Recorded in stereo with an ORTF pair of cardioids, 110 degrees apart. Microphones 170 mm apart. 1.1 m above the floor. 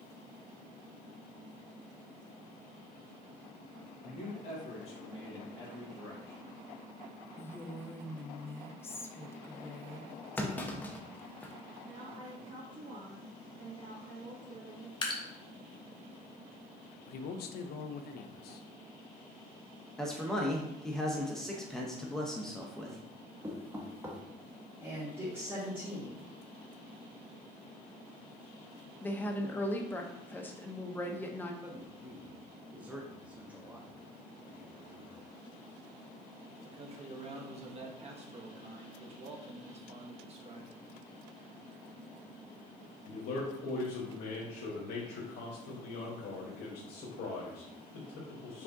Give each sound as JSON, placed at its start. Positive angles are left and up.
{"t": 4.0, "sound": "a man speaking", "azimuth_deg": 50, "distance_m": 2.5}
{"t": 7.4, "sound": "a woman speaking", "azimuth_deg": 15, "distance_m": 0.6}
{"t": 10.4, "sound": "a clunk", "azimuth_deg": 10, "distance_m": 0.7}
{"t": 11.8, "sound": "a woman speaking", "azimuth_deg": -50, "distance_m": 2.0}
{"t": 15.0, "sound": "dripping", "azimuth_deg": 25, "distance_m": 1.0}
{"t": 17.1, "sound": "a man speaking", "azimuth_deg": 70, "distance_m": 0.6}
{"t": 20.0, "sound": "a man speaking", "azimuth_deg": 5, "distance_m": 0.8}
{"t": 23.4, "sound": "knocking", "azimuth_deg": -15, "distance_m": 0.8}
{"t": 24.8, "sound": "a man speaking", "azimuth_deg": -10, "distance_m": 1.6}
{"t": 29.0, "sound": "a woman speaking", "azimuth_deg": 10, "distance_m": 0.7}
{"t": 31.6, "sound": "a man speaking", "azimuth_deg": -10, "distance_m": 0.8}
{"t": 36.6, "sound": "a man speaking", "azimuth_deg": -40, "distance_m": 1.1}
{"t": 43.1, "sound": "a man speaking", "azimuth_deg": 70, "distance_m": 1.3}